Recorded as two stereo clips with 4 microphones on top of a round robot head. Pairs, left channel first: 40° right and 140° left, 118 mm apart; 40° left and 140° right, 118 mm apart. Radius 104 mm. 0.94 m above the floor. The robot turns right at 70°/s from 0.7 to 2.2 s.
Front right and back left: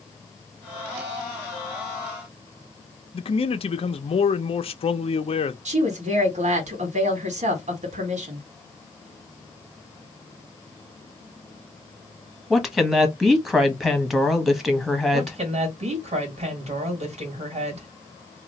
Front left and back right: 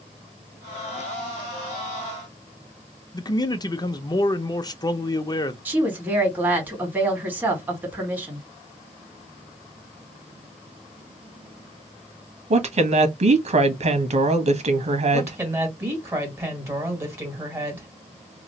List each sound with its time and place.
3.1 s a man speaking: 10° right, 0.7 m
5.7 s a woman speaking: 145° left, 1.8 m
12.5 s a woman speaking: 135° right, 1.2 m
15.1 s a woman speaking: 155° left, 2.0 m